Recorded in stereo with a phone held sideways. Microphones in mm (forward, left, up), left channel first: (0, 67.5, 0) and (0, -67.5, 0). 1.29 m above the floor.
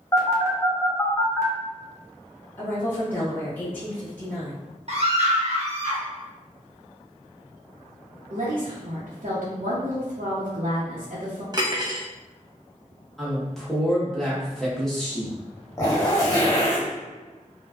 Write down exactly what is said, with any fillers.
Arrival from Delaware, eighteen fifty-nine. Letty's heart felt one little throb of gladness at the thought. I'm a poor black feckless sheep.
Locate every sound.
0.1 s a phone buzzing: 20° left (ahead or behind), 0.8 m
2.6 s a woman speaking: 20° left (ahead or behind), 1.7 m
4.9 s a scream: 50° right (ahead or behind), 1.1 m
8.3 s a woman speaking: 75° right (ahead or behind), 0.8 m
11.5 s cutlery clinking: 30° right (ahead or behind), 0.7 m
13.2 s a woman speaking: 5° left (ahead or behind), 1.3 m
15.8 s a zipper: 25° left (ahead or behind), 1.1 m